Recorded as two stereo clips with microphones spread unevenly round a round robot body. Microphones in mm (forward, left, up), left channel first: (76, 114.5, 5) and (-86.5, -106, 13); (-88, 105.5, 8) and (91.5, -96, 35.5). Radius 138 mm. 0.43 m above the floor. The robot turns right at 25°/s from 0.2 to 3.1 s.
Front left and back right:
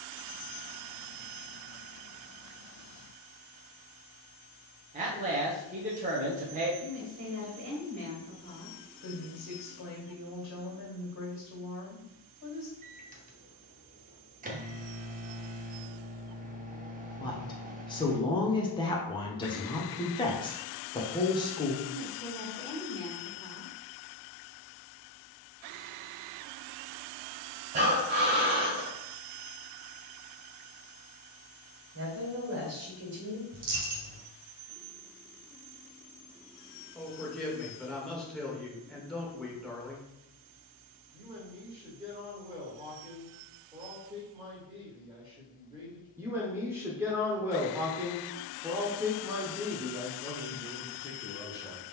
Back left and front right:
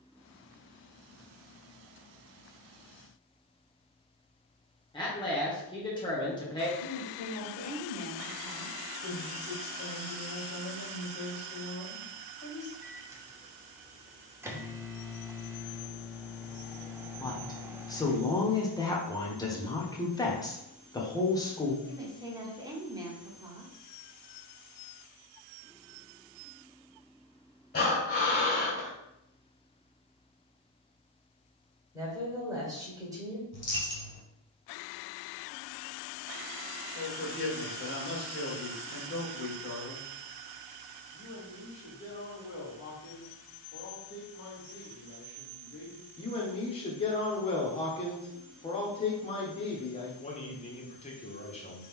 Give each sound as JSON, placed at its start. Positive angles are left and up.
{"t": 4.9, "sound": "a man speaking", "azimuth_deg": -175, "distance_m": 1.2}
{"t": 6.8, "sound": "a woman speaking", "azimuth_deg": -170, "distance_m": 1.9}
{"t": 9.0, "sound": "a woman speaking", "azimuth_deg": 90, "distance_m": 2.0}
{"t": 12.8, "sound": "a microwave", "azimuth_deg": -130, "distance_m": 0.6}
{"t": 17.2, "sound": "a woman speaking", "azimuth_deg": 95, "distance_m": 0.9}
{"t": 21.9, "sound": "a woman speaking", "azimuth_deg": 20, "distance_m": 0.9}
{"t": 27.7, "sound": "breathing", "azimuth_deg": -175, "distance_m": 2.0}
{"t": 31.9, "sound": "a woman speaking", "azimuth_deg": -130, "distance_m": 1.8}
{"t": 33.5, "sound": "a dropped coin", "azimuth_deg": -175, "distance_m": 2.0}
{"t": 37.0, "sound": "a man speaking", "azimuth_deg": 140, "distance_m": 1.2}
{"t": 41.1, "sound": "a man speaking", "azimuth_deg": 165, "distance_m": 1.8}
{"t": 46.2, "sound": "a man speaking", "azimuth_deg": 160, "distance_m": 0.8}
{"t": 50.2, "sound": "a man speaking", "azimuth_deg": 110, "distance_m": 1.1}